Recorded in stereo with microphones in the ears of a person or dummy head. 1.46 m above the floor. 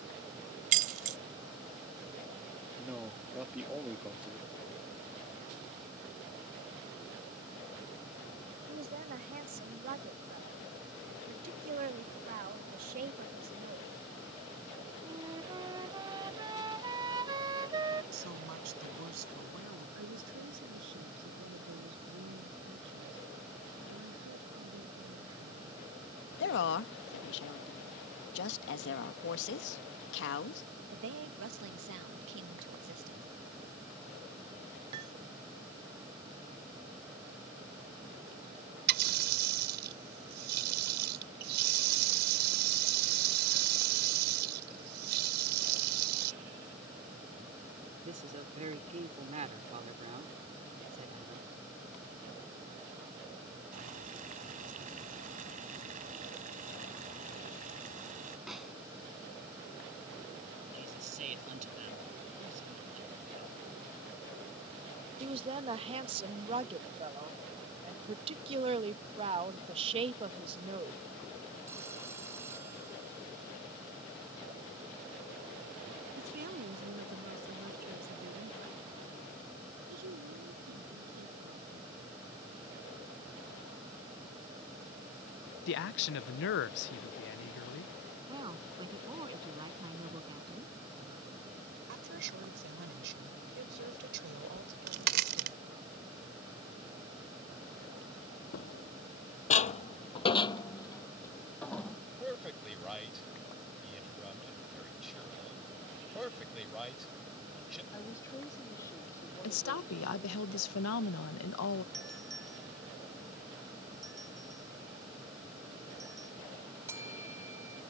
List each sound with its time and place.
0.7 s keys jangling: 40° right (ahead or behind)
2.8 s a man speaking: 5° right (ahead or behind)
8.7 s a woman speaking: 45° right (ahead or behind)
15.0 s a flute: 25° right (ahead or behind)
18.1 s a woman speaking: 75° right (ahead or behind)
19.9 s a woman speaking: 70° right (ahead or behind)
26.4 s a woman speaking: 70° left (ahead or behind)
30.9 s a woman speaking: 70° right (ahead or behind)
34.9 s cutlery clinking: 15° right (ahead or behind)
38.9 s a running tap: 55° right (ahead or behind)
48.0 s a man speaking: 35° right (ahead or behind)
53.7 s boiling: 40° right (ahead or behind)
58.5 s a snare drum: centre (ahead or behind)
60.7 s a man speaking: 40° right (ahead or behind)
65.2 s a woman speaking: 30° right (ahead or behind)
71.7 s a phone ringing: 15° right (ahead or behind)
76.2 s a woman speaking: 50° right (ahead or behind)
79.9 s a woman speaking: 85° right
85.7 s a man speaking: 60° left (ahead or behind)
88.3 s a woman speaking: 25° right (ahead or behind)
91.9 s a woman speaking: 65° right (ahead or behind)
94.5 s a crack: 50° right (ahead or behind)
98.5 s footsteps: 50° left (ahead or behind); by 102.0 s 5° left (ahead or behind)
102.2 s a man speaking: centre (ahead or behind)
107.9 s a woman speaking: 15° left (ahead or behind)
109.4 s a woman speaking: 80° left
111.9 s a doorbell: centre (ahead or behind)
116.9 s a bell: 15° right (ahead or behind)